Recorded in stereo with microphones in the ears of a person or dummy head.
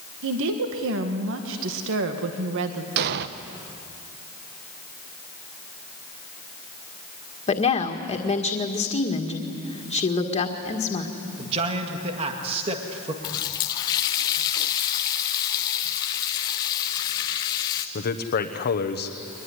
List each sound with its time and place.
0.2 s a woman speaking: 70° right (ahead or behind), 2.0 m
3.0 s an explosion: 55° right (ahead or behind), 1.0 m
7.5 s a woman speaking: 30° left (ahead or behind), 1.9 m
11.4 s a man speaking: 35° right (ahead or behind), 2 m
13.2 s a running tap: 20° left (ahead or behind), 0.6 m
17.9 s a man speaking: 50° left (ahead or behind), 1.0 m